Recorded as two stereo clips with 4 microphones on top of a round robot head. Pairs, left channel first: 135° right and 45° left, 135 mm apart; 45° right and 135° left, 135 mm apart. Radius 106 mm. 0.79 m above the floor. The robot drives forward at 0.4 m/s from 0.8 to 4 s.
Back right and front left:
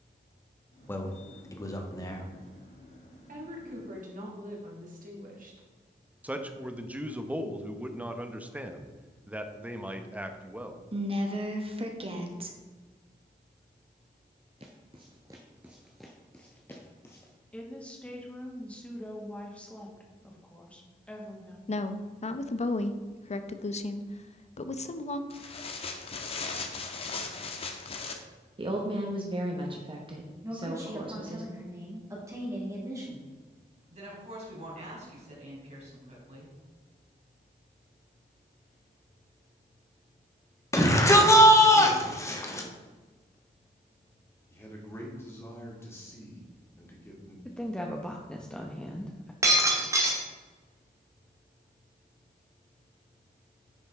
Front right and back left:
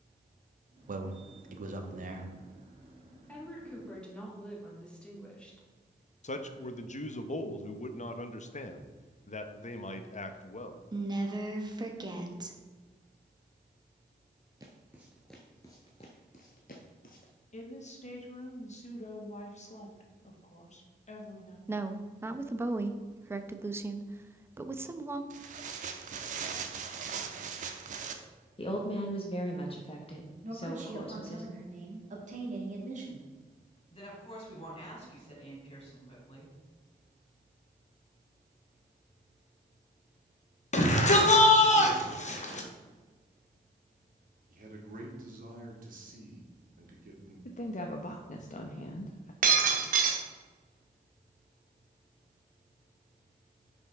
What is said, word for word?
Well, it was up there. Edward Cooper did not live undistinguished. Such were the Jews of old who would not understand, that they might act well. Never forget. In this stateroom the pseudo-wife slept, of course, every night. No, not with the Bowie, corrected Lucien, but with some long... The old man was very much affected, Nor so could of she course upon was his... telling her name, obtain any admission. Then of course we won't ask you, said Anne Pearson quickly. Come on! He had a great desire to see and to give me... Good thing to have a botanist on hand.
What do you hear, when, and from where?
0.9 s a man speaking: 150° left, 0.9 m; by 2.3 s 160° left, 1.4 m
3.3 s a woman speaking: 35° left, 2.5 m; by 5.7 s 40° left, 2.5 m
6.2 s a man speaking: 35° right, 0.8 m
10.9 s a woman speaking: 80° left, 1.3 m
14.6 s footsteps: 80° left, 0.8 m; by 17.3 s 70° right, 1.2 m
17.5 s a woman speaking: 55° right, 1.7 m
21.7 s a woman speaking: 155° right, 0.7 m
25.3 s tearing paper: 170° left, 0.7 m
28.6 s a woman speaking: 5° right, 1.0 m
30.4 s a woman speaking: 110° left, 1.7 m
33.9 s a woman speaking: 5° left, 3.5 m
40.7 s a shout: 70° right, 1.6 m
44.5 s a man speaking: 150° left, 2 m
47.5 s a woman speaking: 55° right, 0.7 m
49.4 s breaking glass: 115° left, 1.1 m